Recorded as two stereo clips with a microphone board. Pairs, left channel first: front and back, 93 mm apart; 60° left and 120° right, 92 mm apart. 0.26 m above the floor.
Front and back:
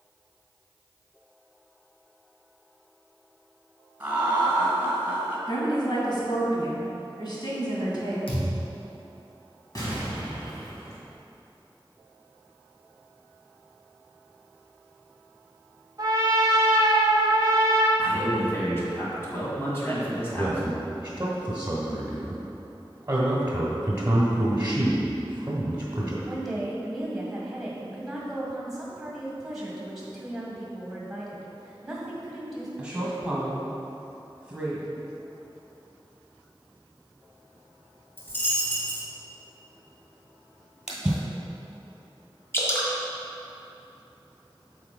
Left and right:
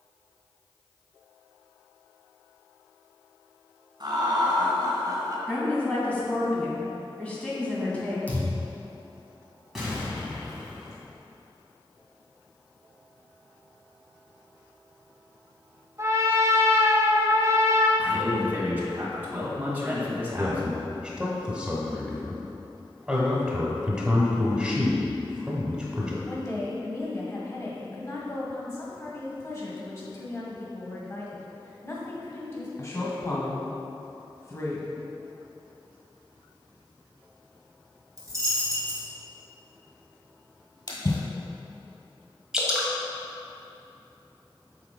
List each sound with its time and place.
4.0 s laughter: 110° right, 2 m; by 5.4 s 120° right, 1.6 m
5.5 s a woman speaking: 15° right, 2 m
8.3 s a thud: 15° right, 1.8 m
9.8 s an explosion: 35° right, 2 m
16.0 s a trumpet: 160° right, 1.0 m
18.0 s a man speaking: 55° right, 1.9 m
20.3 s a man speaking: 165° left, 1.2 m
26.3 s a woman speaking: 100° left, 1.8 m
32.8 s a woman speaking: 105° left, 1.5 m
38.2 s a dropped coin: 65° right, 1.5 m
40.9 s a splash: 95° left, 1.6 m
42.5 s dripping: 40° right, 1.1 m